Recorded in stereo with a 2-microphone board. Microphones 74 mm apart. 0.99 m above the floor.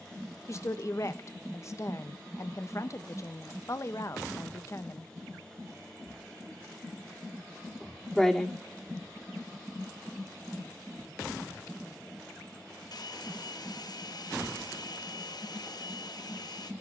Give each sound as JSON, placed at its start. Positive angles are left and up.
{"t": 0.5, "sound": "a woman speaking", "side_deg": 40, "distance_m": 1.0}
{"t": 6.1, "sound": "writing", "side_deg": 5, "distance_m": 2.0}
{"t": 12.9, "sound": "a hair dryer", "side_deg": 60, "distance_m": 0.9}